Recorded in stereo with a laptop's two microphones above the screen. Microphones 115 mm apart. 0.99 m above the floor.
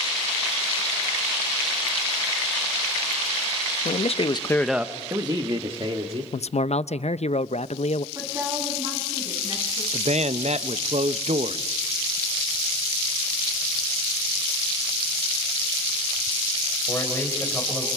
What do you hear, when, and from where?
3.9 s a man speaking: 70° left (ahead or behind), 1.2 m; by 6.2 s 55° right (ahead or behind), 2.5 m
6.3 s a man speaking: 70° left (ahead or behind), 0.5 m
8.2 s a woman speaking: 30° right (ahead or behind), 9.5 m
9.9 s a man speaking: 70° right (ahead or behind), 0.7 m
16.9 s a man speaking: 20° left (ahead or behind), 4.5 m